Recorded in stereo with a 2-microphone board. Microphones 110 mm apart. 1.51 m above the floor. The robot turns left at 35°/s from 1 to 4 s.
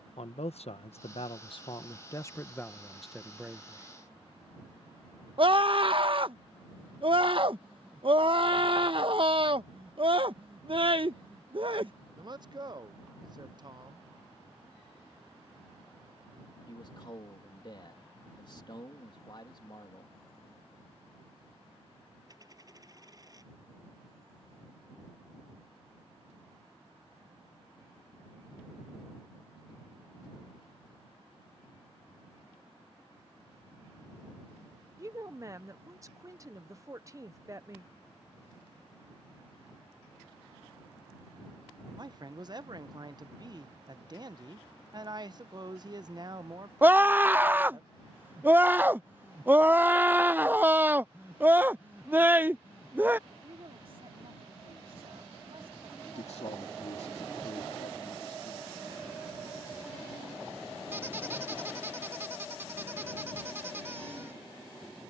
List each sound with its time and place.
0.2 s a man speaking: 75° left; by 3.9 s 30° right
5.4 s a scream: 55° right (ahead or behind)
12.2 s a man speaking: 40° right (ahead or behind)
16.7 s a man speaking: 45° left (ahead or behind)
22.3 s a dropped coin: 35° right (ahead or behind)
35.0 s a woman speaking: 30° right (ahead or behind)
42.0 s a man speaking: 40° right (ahead or behind)
46.8 s a scream: 15° right (ahead or behind)
53.3 s a woman speaking: 60° right (ahead or behind)
56.1 s a man speaking: 85° left
60.9 s a squeak: 20° right (ahead or behind)